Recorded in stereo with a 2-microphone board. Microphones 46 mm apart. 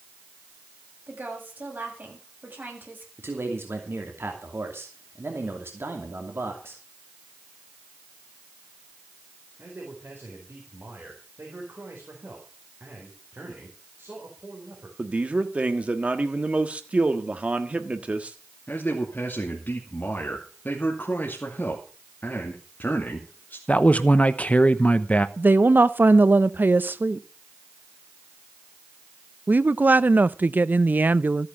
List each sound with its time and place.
1.1 s a woman speaking: 45° right (ahead or behind), 7 m
3.2 s a man speaking: 60° right (ahead or behind), 2.5 m
9.6 s a man speaking: 50° right (ahead or behind), 4 m
15.0 s a man speaking: 30° right (ahead or behind), 1.5 m
18.7 s a man speaking: 45° left (ahead or behind), 2.5 m
23.7 s a man speaking: 30° left (ahead or behind), 0.9 m
25.4 s a woman speaking: 45° right (ahead or behind), 0.7 m
29.5 s a woman speaking: 40° right (ahead or behind), 0.5 m